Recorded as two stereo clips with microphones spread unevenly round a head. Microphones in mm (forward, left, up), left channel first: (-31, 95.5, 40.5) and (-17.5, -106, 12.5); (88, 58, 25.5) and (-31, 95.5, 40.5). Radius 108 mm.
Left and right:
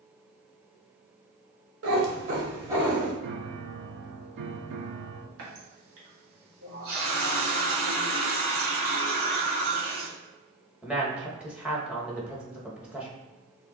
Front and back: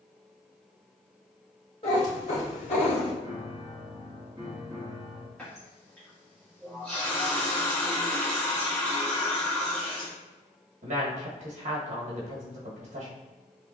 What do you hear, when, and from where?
1.8 s a cat meowing: 80° right, 1.1 m; by 3.1 s 10° left, 1.7 m
3.2 s a piano: 120° right, 0.6 m
5.4 s a running tap: 100° right, 1.5 m
10.8 s a woman speaking: 165° right, 1.4 m